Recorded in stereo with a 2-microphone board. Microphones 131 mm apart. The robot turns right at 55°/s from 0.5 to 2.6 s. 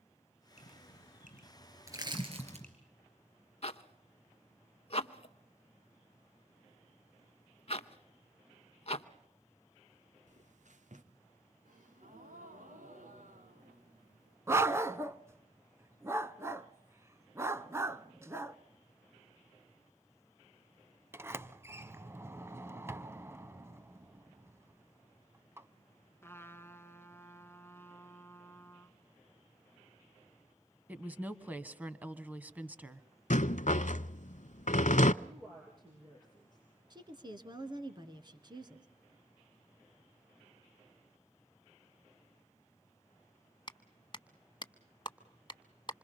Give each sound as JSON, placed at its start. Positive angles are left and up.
{"t": 0.6, "sound": "dripping", "side_deg": 65, "distance_m": 3.5}
{"t": 1.9, "sound": "crushing", "side_deg": -25, "distance_m": 3.5}
{"t": 3.6, "sound": "a zipper", "side_deg": 50, "distance_m": 0.7}
{"t": 10.3, "sound": "footsteps", "side_deg": -70, "distance_m": 2.5}
{"t": 11.7, "sound": "a gasp", "side_deg": -90, "distance_m": 3.0}
{"t": 14.5, "sound": "a dog barking", "side_deg": -20, "distance_m": 0.6}
{"t": 21.1, "sound": "a sliding door", "side_deg": -20, "distance_m": 0.6}
{"t": 26.2, "sound": "a trumpet", "side_deg": 20, "distance_m": 1.1}
{"t": 30.9, "sound": "a woman speaking", "side_deg": -15, "distance_m": 1.2}
{"t": 33.3, "sound": "a rattle", "side_deg": 70, "distance_m": 0.5}
{"t": 35.2, "sound": "a woman speaking", "side_deg": -35, "distance_m": 5.5}
{"t": 36.9, "sound": "a woman speaking", "side_deg": -35, "distance_m": 2.0}
{"t": 43.7, "sound": "a clap", "side_deg": 35, "distance_m": 0.9}